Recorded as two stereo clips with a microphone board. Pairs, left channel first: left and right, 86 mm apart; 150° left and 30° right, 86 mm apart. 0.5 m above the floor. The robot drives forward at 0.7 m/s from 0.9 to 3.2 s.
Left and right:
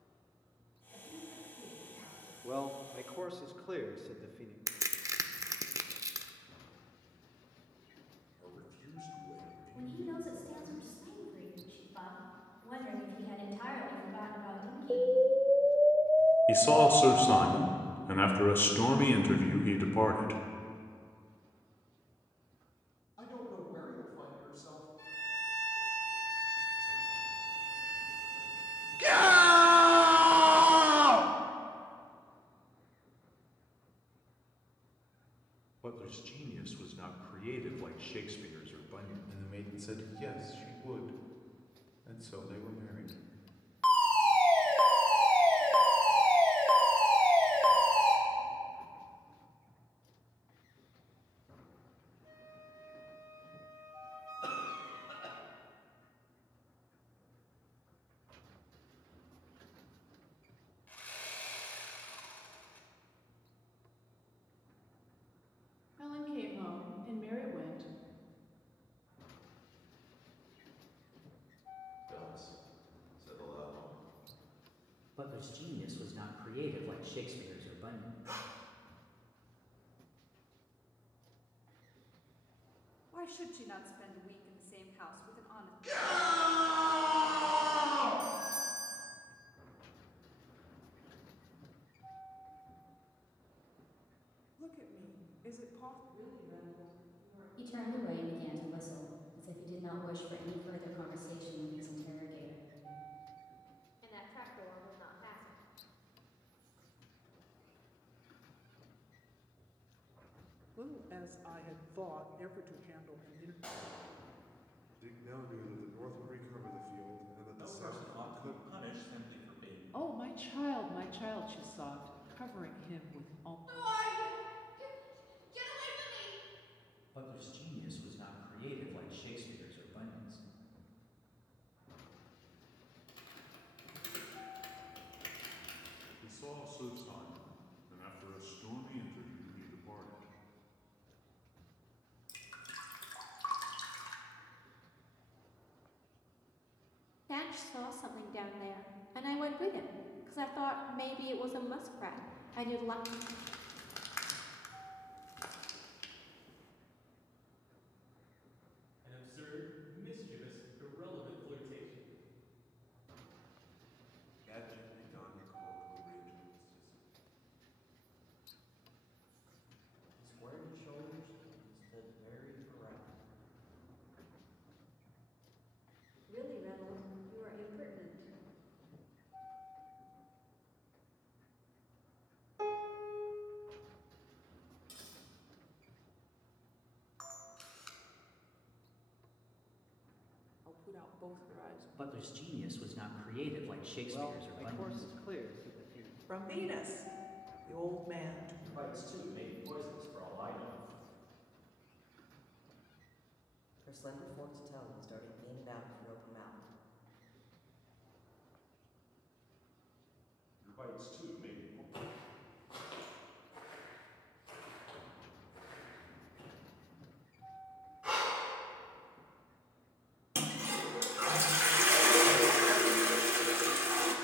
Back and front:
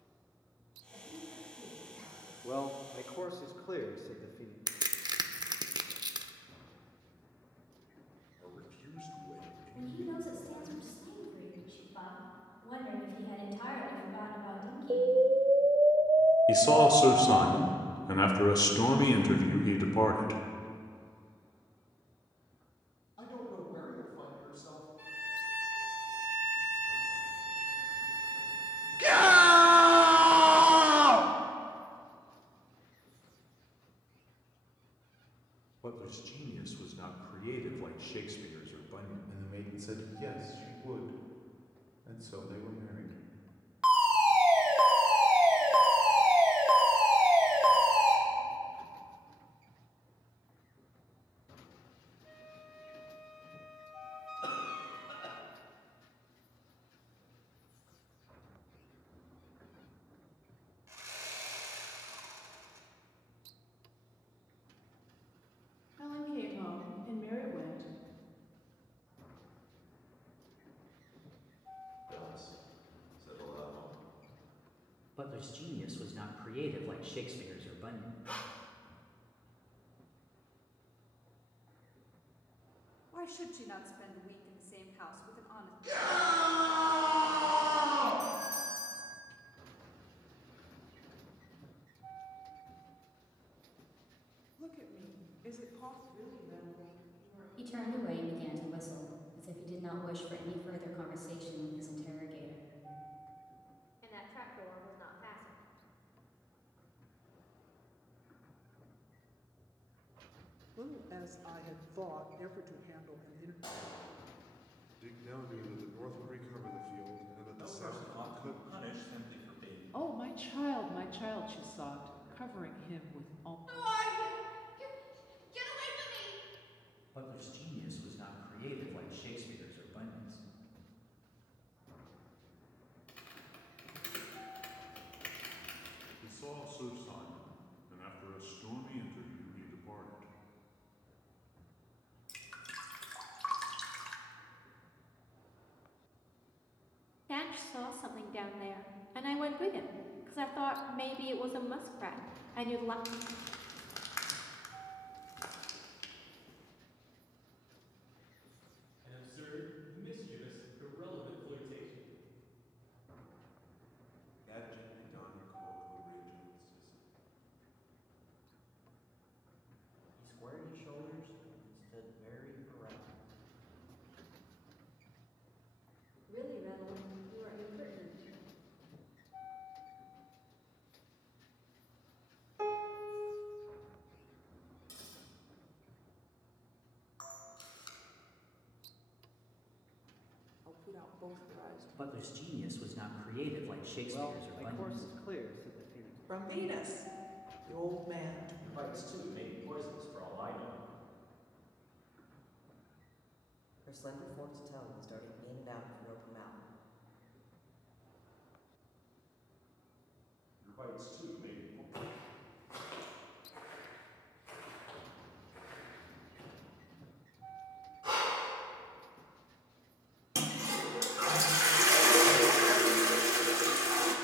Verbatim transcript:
Well, my course is clear, said the Phoenix. A recused way. He knows it stands for slavery, she thought, wondering if he had entirely forgotten about Dinky. He saw Sir Simon, and after a stormy interview, he departed. I don't know where you'll find yourself. Butler's genius was not creative like Shakespeare's or Bunyan. And the maiden said yes, she would. And so they were married. Butler's genius was not creative like Shakespeare's or Bunyan. Why should she not spend a week in the same house with an honest Look at me. Is it possible really venerable? He turned away and began to whistle, as if he did not wish for any further conversation with his interrogator. And that trapdoor was not fastened. Little as I had thought ever to handle an interview. Dick now knew that the North would recover the field and that the no person ought to be punished simply for being. Oh, my child, my child, she sobbed, covering him with all. Who are you? Get, get away from me! Butler's genius was not creative like Shakespeare's or Bunyan's. He saw Sir Simon, and after a stormy interview, he departed. Hatch saw something down there, and I went with him, because I thought maybe it was a muskrat. I knew luck. An absurd, mischievous, irrelevant flirtation. Gadget beyond colloquial range of specific. He squared his shoulders and stood very erect. Really, Reynolds, you are impertinent. I'll put out both your eyes. Butler's genius was not creative like Shakespeare's well, or Bunyan's. My course is clear, said the Phoenix. From Venus, the old man. Bites too may be poisonous for all I know. Her slender forked tongue was darting in and out of her open mouth. Your bites too may be poisonous.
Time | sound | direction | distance
0.9 | a woman speaking | 20° left | 5 m
2.4 | a man speaking | 175° right | 0.7 m
4.7 | a crack | 50° right | 0.6 m
8.4 | a man speaking | 80° left | 1.8 m
9.7 | a woman speaking | 155° left | 4.5 m
14.9 | an explosion | 5° right | 0.9 m
16.5 | a man speaking | 145° left | 1.2 m
23.2 | a woman speaking | 125° left | 3.5 m
25.0 | a violin | 40° left | 3.5 m
29.0 | a scream | 65° right | 0.8 m
35.8 | a man speaking | 160° left | 1.4 m
39.3 | a man speaking | straight ahead | 2 m
43.8 | a fire alarm | 30° left | 1.7 m
52.2 | a flute | 115° right | 1.1 m
54.4 | a cough | 125° left | 3 m
60.9 | sawing | 20° left | 1.4 m
66.0 | a woman speaking | 170° right | 1.3 m
72.1 | a man speaking | 120° left | 3.5 m
75.2 | a man speaking | 105° right | 1.1 m
78.2 | breathing | 140° right | 0.8 m
83.1 | a woman speaking | 130° left | 1.2 m
85.8 | a scream | straight ahead | 5 m
88.2 | a doorbell | 75° right | 4 m
94.6 | a woman speaking | 85° left | 1.1 m
96.1 | a woman speaking | 105° right | 2.5 m
97.6 | a woman speaking | 65° left | 3.5 m
104.0 | a woman speaking | 105° left | 1.3 m
110.8 | a woman speaking | 40° right | 0.8 m
113.6 | a gunshot | 165° left | 1.8 m
115.0 | a man speaking | 105° right | 1.5 m
117.6 | a man speaking | 70° right | 2.5 m
119.9 | a woman speaking | 115° left | 0.7 m
123.7 | a shout | 105° right | 3 m
127.1 | a man speaking | 95° left | 2.5 m
133.1 | typing on a keyboard | 80° left | 1.5 m
136.2 | a man speaking | 100° left | 1.3 m
142.3 | dripping | 70° left | 1.4 m
147.3 | a woman speaking | 90° left | 1.0 m
153.1 | crumpling | 120° left | 1.0 m
159.0 | a man speaking | 35° right | 2.5 m
164.5 | a man speaking | 145° left | 2.5 m
170.2 | a man speaking | 85° left | 2.5 m
176.3 | a woman speaking | 35° right | 1.9 m
182.6 | a piano | 70° right | 1.6 m
184.9 | cutlery clinking | 100° left | 4.5 m
187.2 | a camera shutter | 170° left | 1.5 m
190.7 | a woman speaking | 30° right | 1.1 m
192.0 | a man speaking | 30° right | 1.5 m
194.1 | a man speaking | 135° left | 0.7 m
196.3 | a woman speaking | 30° right | 1.6 m
198.6 | a man speaking | 65° right | 5 m
203.9 | a man speaking | 115° left | 1.8 m
210.6 | a man speaking | 10° left | 3 m
211.9 | footsteps | 95° left | 4.5 m
218.0 | breathing | 15° right | 4 m
220.3 | a toilet flushing | 50° right | 1.4 m